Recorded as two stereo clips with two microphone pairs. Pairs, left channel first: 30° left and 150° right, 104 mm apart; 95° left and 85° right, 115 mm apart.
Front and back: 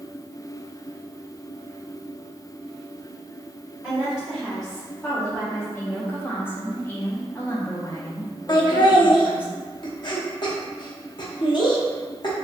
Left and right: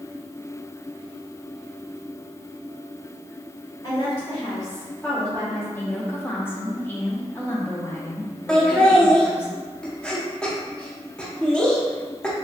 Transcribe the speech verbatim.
I left the house, followed by my a yoke of oxen and a lumber wagon. Are you crazy? Me?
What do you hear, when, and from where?
3.8 s a woman speaking: 135° left, 1.9 m; by 5.7 s straight ahead, 1.3 m
5.8 s a woman speaking: 60° left, 0.7 m
8.5 s laughter: 15° left, 0.8 m